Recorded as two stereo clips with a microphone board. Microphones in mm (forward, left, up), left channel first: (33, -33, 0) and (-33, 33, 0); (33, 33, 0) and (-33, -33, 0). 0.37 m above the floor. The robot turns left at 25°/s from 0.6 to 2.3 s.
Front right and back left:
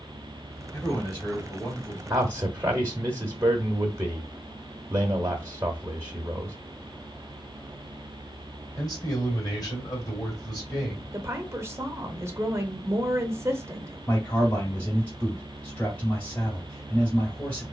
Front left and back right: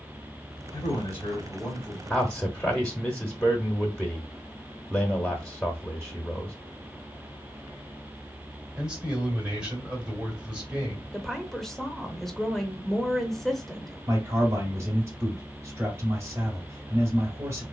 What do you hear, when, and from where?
0.7 s a man speaking: 15° left, 2.0 m; by 2.0 s 15° right, 2.0 m
2.1 s a man speaking: 125° left, 0.9 m; by 6.5 s 120° left, 0.9 m
8.8 s a man speaking: 60° right, 1.7 m
11.1 s a woman speaking: 130° left, 0.9 m
14.1 s a man speaking: 105° right, 1.6 m